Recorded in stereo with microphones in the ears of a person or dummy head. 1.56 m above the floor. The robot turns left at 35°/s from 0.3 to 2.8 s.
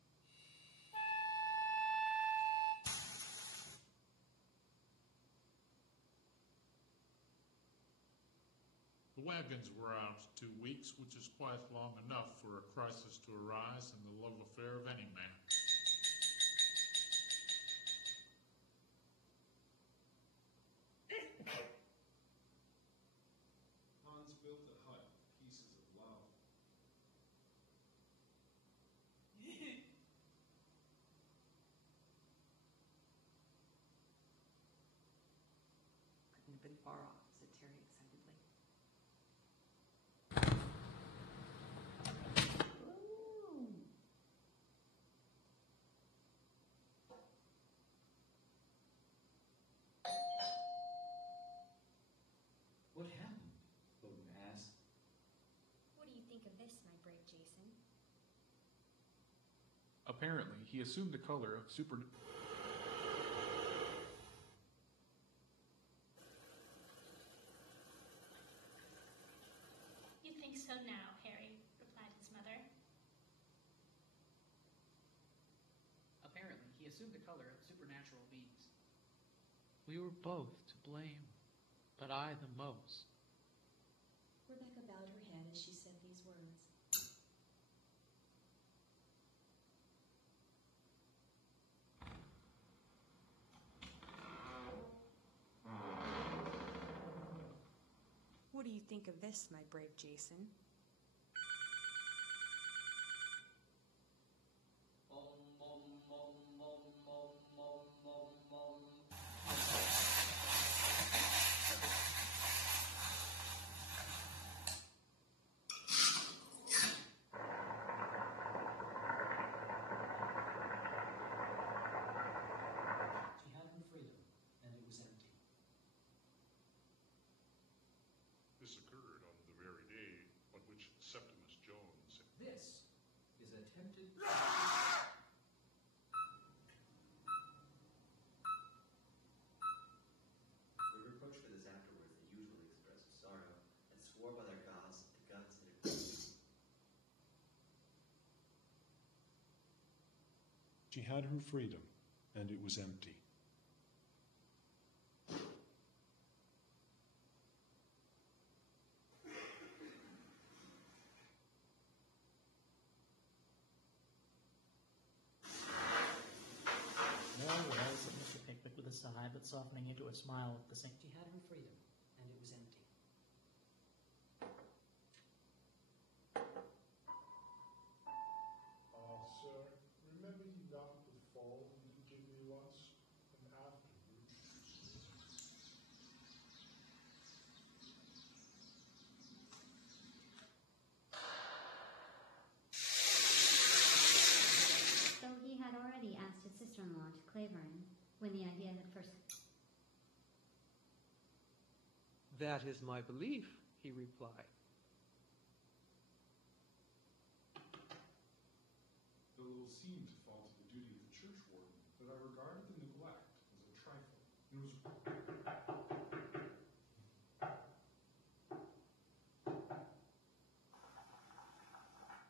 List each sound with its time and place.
0.9 s a flute: 35° left, 0.6 m; by 2.8 s 30° right, 0.6 m
2.9 s frying: 20° left (ahead or behind), 0.6 m
9.2 s a man speaking: 85° left, 0.9 m
15.5 s tapping: 25° left (ahead or behind), 3 m
21.1 s a sneeze: 35° left (ahead or behind), 1.1 m
24.0 s a man speaking: 75° left (ahead or behind), 2 m
29.3 s a giggle: 40° left (ahead or behind), 2.5 m
36.3 s a woman speaking: 5° right (ahead or behind), 0.9 m
40.3 s a door slam: 55° left (ahead or behind), 0.6 m
42.7 s a cat meowing: 20° left (ahead or behind), 1.0 m
47.1 s a cupboard door: 35° left (ahead or behind), 5.5 m
50.0 s a doorbell: 10° left (ahead or behind), 2 m
53.0 s a man speaking: 15° left (ahead or behind), 4 m
56.0 s a woman speaking: 60° right (ahead or behind), 1.2 m
60.1 s a man speaking: 35° right (ahead or behind), 0.7 m
62.1 s breathing: 25° right (ahead or behind), 0.9 m
66.2 s boiling: 80° left, 7 m
70.2 s a woman speaking: 50° right (ahead or behind), 1.9 m
76.2 s a man speaking: 5° right (ahead or behind), 2.0 m
79.9 s a woman speaking: 5° right (ahead or behind), 0.5 m
84.5 s a woman speaking: 25° right (ahead or behind), 1.7 m
86.9 s scissors: 25° left (ahead or behind), 0.7 m
92.0 s a door slam: centre (ahead or behind), 2.0 m
98.5 s a woman speaking: 70° right (ahead or behind), 0.5 m
101.3 s a phone ringing: 25° right (ahead or behind), 0.7 m
105.1 s singing: 30° left (ahead or behind), 7 m
109.1 s crumpling: 10° right (ahead or behind), 1.3 m
115.7 s chewing: 55° left (ahead or behind), 1.3 m
117.3 s chopping: 20° left (ahead or behind), 2 m
123.4 s a man speaking: 30° right (ahead or behind), 4 m
128.6 s a man speaking: centre (ahead or behind), 1.2 m
132.3 s a man speaking: 65° left (ahead or behind), 2 m
134.2 s a scream: 70° left (ahead or behind), 1.1 m
136.1 s a camera shutter: 60° left (ahead or behind), 4 m
140.9 s a man speaking: 55° left (ahead or behind), 4.5 m
145.8 s writing: 80° left, 6 m
150.9 s a man speaking: 45° left (ahead or behind), 0.5 m
155.3 s a whoosh: 70° left (ahead or behind), 0.7 m
159.1 s a cough: 55° left (ahead or behind), 3.5 m
165.4 s a crack: 70° left (ahead or behind), 3.5 m
167.3 s a man speaking: 25° left (ahead or behind), 0.7 m
171.0 s a man speaking: 55° right (ahead or behind), 1.3 m
174.4 s a clink: 35° right (ahead or behind), 0.6 m
177.1 s a piano: 60° left (ahead or behind), 3.5 m
178.9 s a man speaking: 25° left (ahead or behind), 7 m
184.3 s a bird: 25° left (ahead or behind), 1.0 m
191.1 s a clap: 20° left (ahead or behind), 7 m
192.7 s frying: 45° left (ahead or behind), 1.3 m
195.2 s a woman speaking: centre (ahead or behind), 1.2 m
199.3 s scissors: 5° right (ahead or behind), 1.2 m
202.3 s a woman speaking: 5° right (ahead or behind), 0.5 m
207.6 s knocking: 35° right (ahead or behind), 1.8 m
209.4 s a man speaking: 45° left (ahead or behind), 2.5 m
214.8 s knocking: 35° left (ahead or behind), 3 m
220.7 s boiling: 80° left, 2.5 m